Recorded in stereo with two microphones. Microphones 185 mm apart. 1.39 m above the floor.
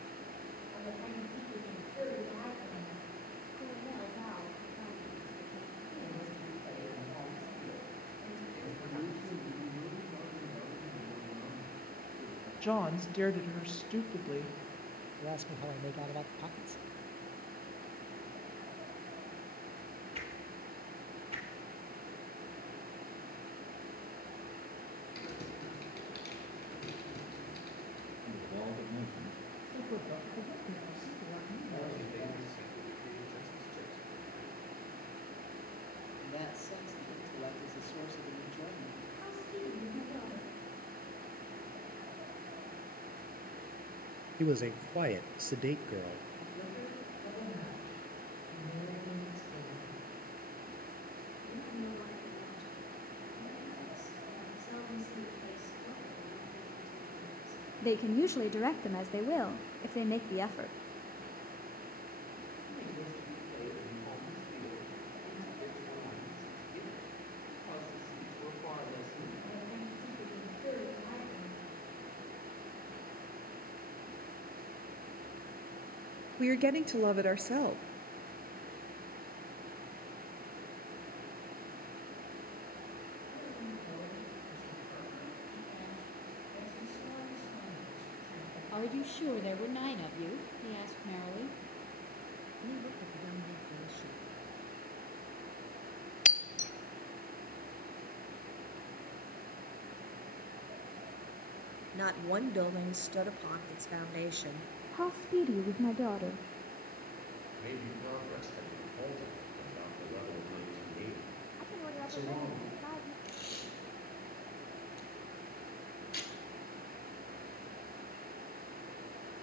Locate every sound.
0.7 s a woman speaking: 10° left (ahead or behind), 8 m; by 3.0 s 5° left (ahead or behind), 7 m
3.5 s a woman speaking: 15° left (ahead or behind), 3.5 m
5.8 s a woman speaking: 15° left (ahead or behind), 7 m
8.6 s a man speaking: 25° right (ahead or behind), 3.5 m
12.6 s a woman speaking: 5° left (ahead or behind), 1.5 m
15.2 s a man speaking: 30° right (ahead or behind), 0.9 m
20.1 s a whoosh: 35° right (ahead or behind), 4 m
25.1 s typing on a keyboard: 60° left (ahead or behind), 5 m
28.2 s a man speaking: 80° right, 2 m
30.3 s a man speaking: 50° left (ahead or behind), 2.5 m
31.7 s a man speaking: 60° left (ahead or behind), 4 m
36.2 s a man speaking: 35° left (ahead or behind), 3 m
39.1 s a woman speaking: 5° right (ahead or behind), 9 m
44.4 s a man speaking: 50° right (ahead or behind), 0.6 m
46.4 s a woman speaking: 55° left (ahead or behind), 4.5 m
51.4 s a woman speaking: 65° left (ahead or behind), 4.5 m
57.8 s a woman speaking: 15° left (ahead or behind), 0.7 m
62.6 s a woman speaking: 40° left (ahead or behind), 5.5 m
69.4 s a woman speaking: 50° left (ahead or behind), 7 m
76.4 s a woman speaking: 55° right (ahead or behind), 0.6 m
83.3 s a man speaking: 70° left (ahead or behind), 9 m
88.7 s a woman speaking: 35° left (ahead or behind), 1.1 m
92.6 s a woman speaking: 75° right (ahead or behind), 0.8 m
96.2 s breaking glass: 45° left (ahead or behind), 0.6 m
101.9 s a woman speaking: 75° right (ahead or behind), 0.7 m
104.9 s a woman speaking: 5° right (ahead or behind), 0.7 m
107.6 s a man speaking: 65° right (ahead or behind), 5 m
111.6 s a woman speaking: 10° left (ahead or behind), 1.0 m
113.2 s tape being pulled: 55° left (ahead or behind), 3 m